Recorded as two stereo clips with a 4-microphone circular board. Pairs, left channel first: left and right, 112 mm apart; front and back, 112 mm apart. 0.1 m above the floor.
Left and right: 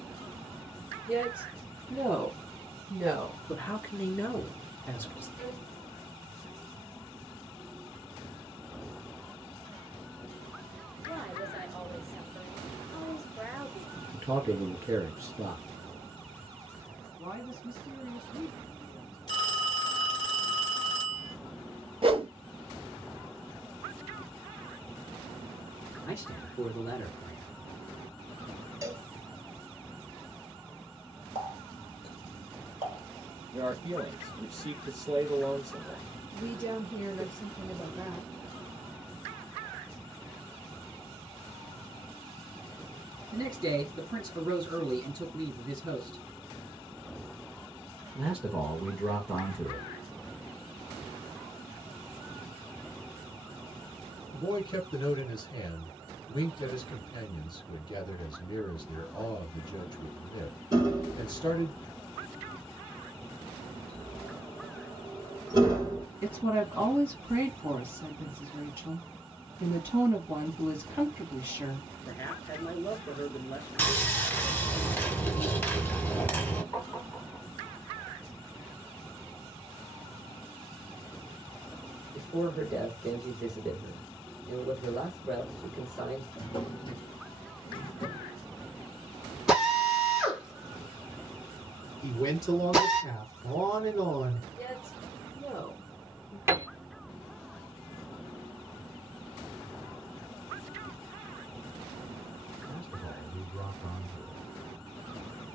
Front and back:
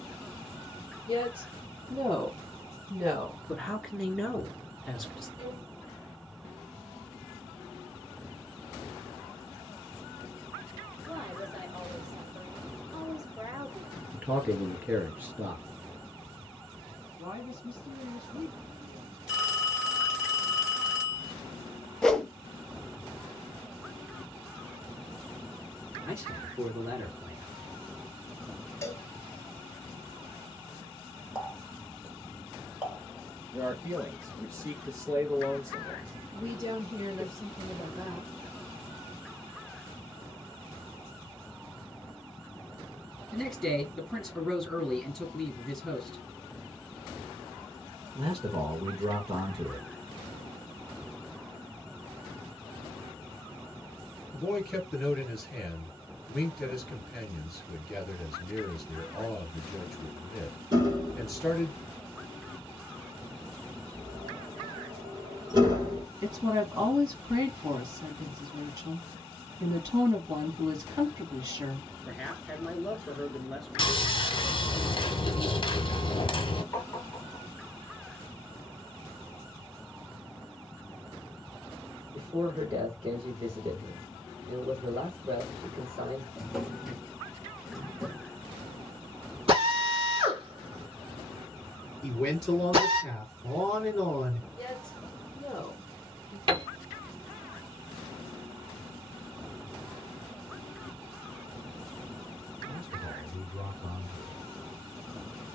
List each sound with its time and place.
1.1 s a woman speaking: 165° right, 2.5 m; by 3.4 s 150° right, 1.4 m
3.5 s a man speaking: 85° left, 1.1 m
5.4 s a violin: 175° left, 2.5 m
11.1 s a woman speaking: straight behind, 1.7 m
14.1 s a man speaking: 125° right, 1.6 m
17.2 s a woman speaking: 150° right, 2 m
19.3 s a phone ringing: 100° left, 1.4 m
22.0 s a whoosh: 85° right, 0.6 m
26.1 s a man speaking: 140° left, 1.7 m
28.8 s a cowbell: 45° right, 0.8 m
31.4 s a running tap: 105° left, 1.4 m
33.5 s a man speaking: 135° right, 1.8 m
36.3 s a woman speaking: 150° right, 2.5 m
43.3 s a man speaking: 100° right, 1.3 m
48.1 s a man speaking: 170° right, 1.4 m
54.3 s a man speaking: 85° left, 1.6 m
60.7 s hammering: 140° right, 2 m
66.2 s a woman speaking: 150° right, 2 m
72.0 s a man speaking: 90° left, 1.1 m
73.8 s sawing: 20° left, 0.8 m
76.7 s tapping: 55° left, 0.9 m
82.1 s a man speaking: 170° left, 2.5 m
86.3 s a drawer: 90° left, 1.0 m
89.5 s a drill: 175° right, 1.9 m
92.0 s a man speaking: 80° left, 1.9 m
94.6 s a woman speaking: 65° left, 1.1 m
96.5 s a piano: 150° right, 0.7 m
102.6 s a man speaking: 170° left, 2.5 m